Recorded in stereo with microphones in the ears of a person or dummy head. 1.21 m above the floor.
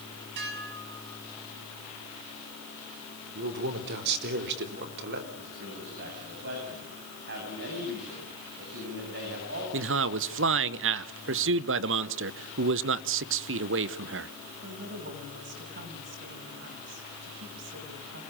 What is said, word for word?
The old woman downstairs didn't know what to let them. Minha was flying aft, pursued by the monster, who was not six feet away from her.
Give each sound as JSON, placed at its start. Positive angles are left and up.
{"t": 0.4, "sound": "dishes clattering", "side_deg": -60, "distance_m": 7.0}
{"t": 3.4, "sound": "a man speaking", "side_deg": -60, "distance_m": 3.5}
{"t": 5.4, "sound": "a man speaking", "side_deg": -60, "distance_m": 9.0}
{"t": 9.7, "sound": "a man speaking", "side_deg": -65, "distance_m": 0.7}
{"t": 14.6, "sound": "a woman speaking", "side_deg": -55, "distance_m": 6.0}